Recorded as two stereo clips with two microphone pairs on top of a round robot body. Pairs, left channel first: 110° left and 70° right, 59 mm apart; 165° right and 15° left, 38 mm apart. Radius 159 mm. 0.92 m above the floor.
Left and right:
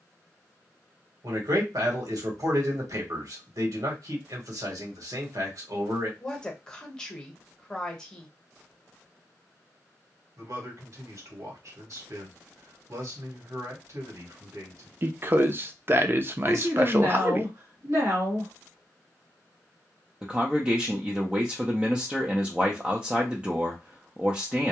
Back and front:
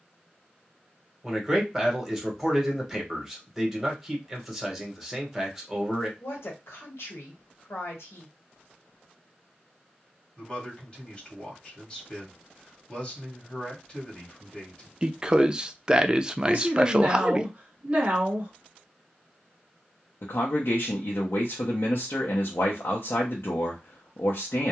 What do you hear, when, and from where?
1.2 s a man speaking: 60° right, 1.2 m
6.2 s a woman speaking: 175° right, 1.1 m
10.4 s a man speaking: 95° right, 1.5 m
15.0 s a man speaking: 30° right, 0.6 m
16.4 s a woman speaking: 35° right, 1.2 m
20.2 s a man speaking: 145° right, 0.7 m